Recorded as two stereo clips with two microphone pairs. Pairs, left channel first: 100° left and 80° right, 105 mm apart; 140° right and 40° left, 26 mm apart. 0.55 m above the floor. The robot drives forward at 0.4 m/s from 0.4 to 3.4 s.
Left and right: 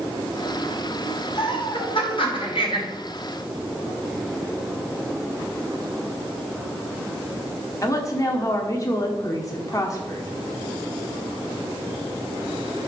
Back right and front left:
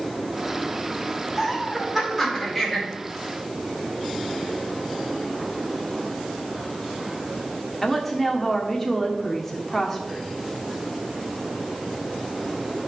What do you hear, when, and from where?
1.4 s laughter: 125° left, 3 m; by 2.8 s 130° left, 3 m
7.8 s a woman speaking: 140° left, 1.3 m